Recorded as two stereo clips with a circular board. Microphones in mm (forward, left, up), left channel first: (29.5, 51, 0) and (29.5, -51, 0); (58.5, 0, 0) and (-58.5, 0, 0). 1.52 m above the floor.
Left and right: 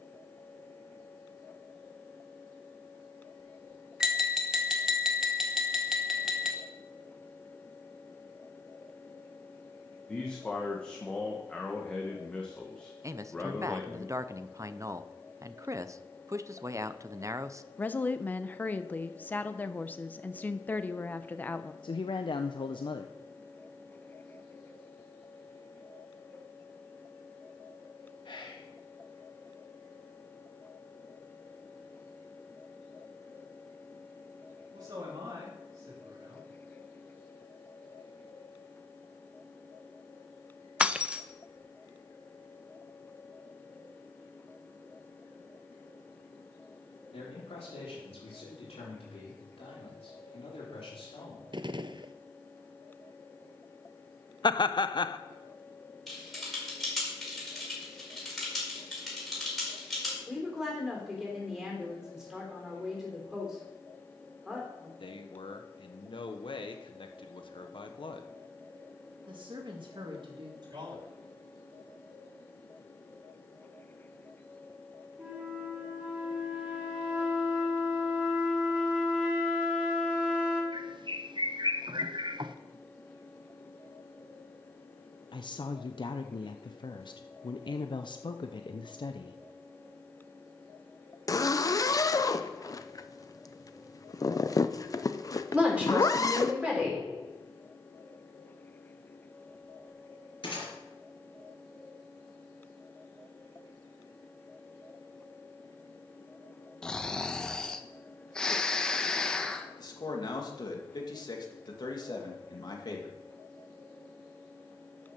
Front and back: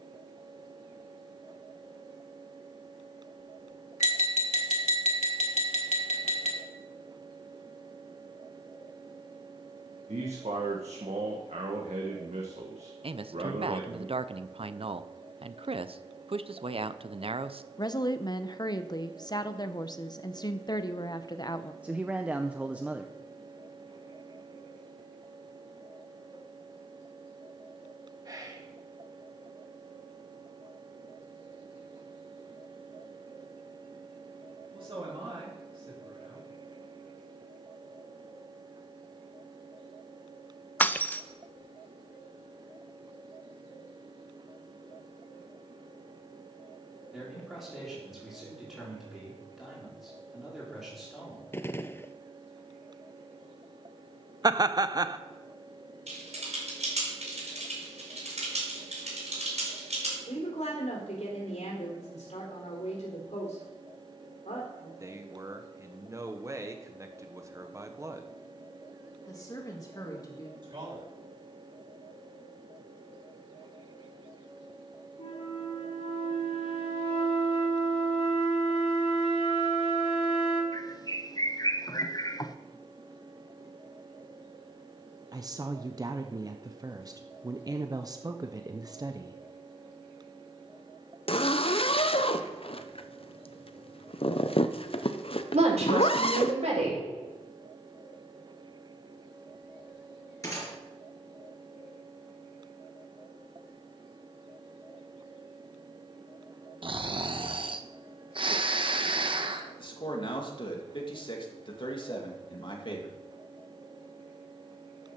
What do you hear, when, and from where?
4.0 s tapping: 5° right, 1.9 m
10.1 s a man speaking: 170° left, 1.3 m
13.0 s a man speaking: 145° right, 0.5 m
17.8 s a woman speaking: 25° left, 0.5 m
21.8 s a man speaking: 105° left, 0.5 m
28.2 s whispering: 125° left, 2 m
34.7 s a man speaking: 140° right, 2.5 m
40.8 s breaking glass: 40° right, 0.6 m
47.1 s a man speaking: 90° left, 3.5 m
51.5 s a gunshot: 65° right, 0.5 m
54.4 s laughter: 125° left, 0.7 m
56.1 s typing on a keyboard: straight behind, 5 m
60.3 s a woman speaking: 5° right, 3.5 m
65.0 s a man speaking: 120° left, 1.3 m
69.3 s a woman speaking: 55° right, 1.6 m
70.6 s a man speaking: 130° right, 7 m
75.2 s a flute: 15° right, 2.5 m
80.7 s a bird: 55° right, 0.6 m
85.3 s a woman speaking: 125° left, 0.6 m
91.3 s a zipper: 35° left, 0.7 m
95.5 s a woman speaking: 165° right, 6 m
100.4 s a gunshot: 60° left, 5 m
106.8 s snoring: 170° left, 0.8 m
109.8 s a man speaking: 45° left, 2 m